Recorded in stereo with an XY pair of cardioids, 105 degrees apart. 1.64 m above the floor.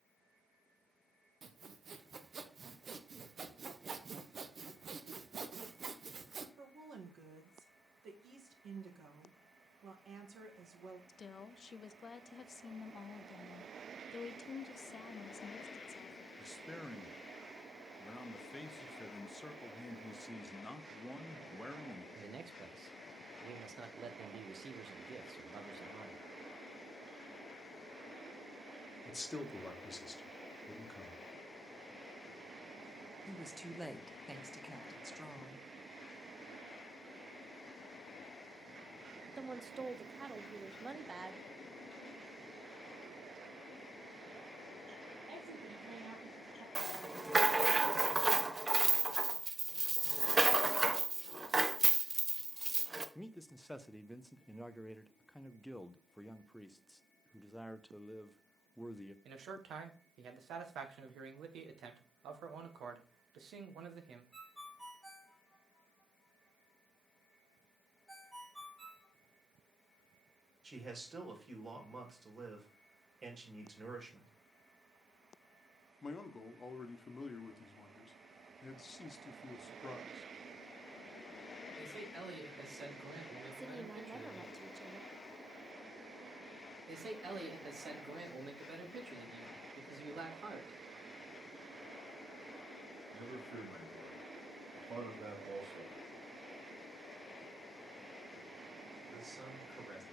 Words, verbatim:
For woolen goods, the East Indigo will answer as well. Still, she was glad to have seen them all again, though a tinge of sadness mixed itself. Despairingly, around the faces that encircle him, he sees not one wearing them. In the next place, we must not let them be receivers of gifts or lovers of honor. It's still the lucky sister. Wouldn't come. It was too late, thanks to Captain Strong. Someone stole the cattle dealer's money bag. To meet this necessity, Vincent inaugurated a kind of guild for young priests who desired to live worthy of... In a short time, he had the satisfaction of hearing Lydia attempt, of her own accord, to sing one of the hymns. She has still a few long months to live, and she needs nourishment. My uncle, already familiar with these wonders, had ceased to feel surprised. They say Elliot has said Grant will make a better picture than you. They say Elliot has said Grant will make a better picture than you, because you lack heart. Never fear, my boy. I thought of that also. The sun caressed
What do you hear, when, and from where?
1.4 s sawing: 45° right, 0.9 m
6.6 s a woman speaking: 60° right, 1.8 m
11.1 s a woman speaking: 40° left, 0.6 m
16.4 s a man speaking: 15° left, 0.8 m
22.1 s a man speaking: 45° right, 1.2 m
29.1 s a man speaking: 20° left, 1.3 m
33.3 s a woman speaking: 5° right, 1.1 m
39.4 s a woman speaking: 30° right, 0.6 m
45.3 s a woman speaking: 70° right, 2 m
46.8 s a rattle: 20° right, 0.8 m
53.1 s a man speaking: 5° left, 0.7 m
59.2 s a man speaking: 70° right, 1.3 m
64.3 s a ringtone: 15° right, 2.5 m
70.6 s a man speaking: 40° right, 2.5 m
76.0 s a man speaking: 35° left, 1.1 m
81.8 s a man speaking: 70° right, 3 m
83.5 s a woman speaking: 15° right, 0.8 m
86.9 s a man speaking: 55° right, 2 m
93.1 s a man speaking: 65° right, 3 m
99.1 s a man speaking: 45° right, 2.5 m